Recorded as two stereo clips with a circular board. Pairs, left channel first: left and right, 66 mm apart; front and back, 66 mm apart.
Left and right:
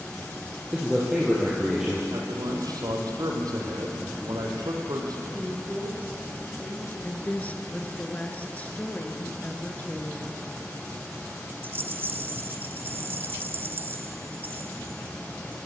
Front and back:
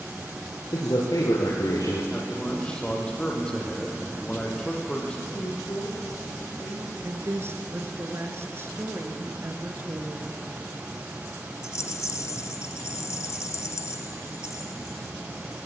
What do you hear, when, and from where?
0.7 s a man speaking: 10° right, 3.5 m
2.1 s a man speaking: 75° right, 4.5 m
5.3 s a woman speaking: 25° right, 7.5 m
7.0 s a woman speaking: 145° left, 2 m
11.6 s a rattle: 35° right, 0.9 m